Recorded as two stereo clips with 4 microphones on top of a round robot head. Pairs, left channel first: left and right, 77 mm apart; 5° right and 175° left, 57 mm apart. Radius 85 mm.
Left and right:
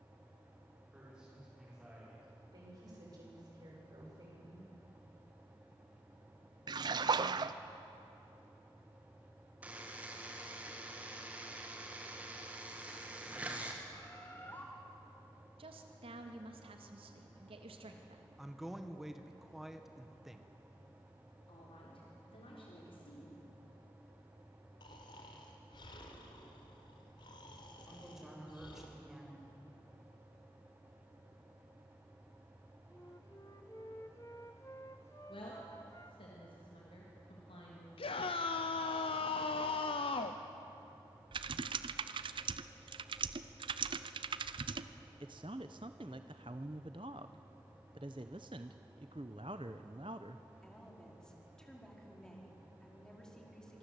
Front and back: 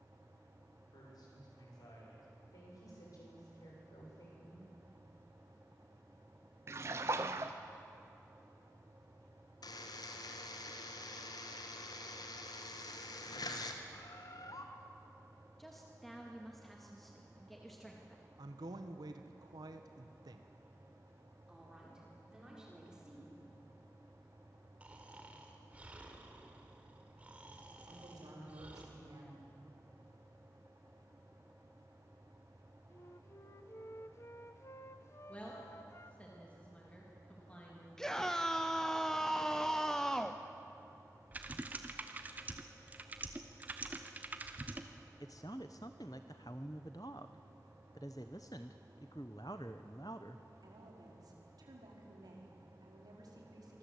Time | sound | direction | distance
0.9 | a man speaking | 10° right | 5.5 m
2.5 | a woman speaking | 40° right | 7 m
6.7 | a splash | 125° right | 0.7 m
9.6 | a buzzer | 15° right | 1.8 m
13.9 | a bird | 15° left | 2.0 m
15.6 | a woman speaking | 90° right | 2.5 m
18.4 | a man speaking | straight behind | 1.4 m
21.5 | a woman speaking | 100° left | 4.5 m
24.8 | snoring | 110° left | 2 m
27.9 | a woman speaking | 175° right | 7 m
32.9 | a flute | 25° left | 0.8 m
35.3 | a woman speaking | 65° left | 3.5 m
38.0 | a scream | 80° left | 0.8 m
41.3 | typing on a keyboard | 115° right | 0.8 m
45.2 | a man speaking | 50° right | 0.7 m
50.6 | a woman speaking | 170° left | 5 m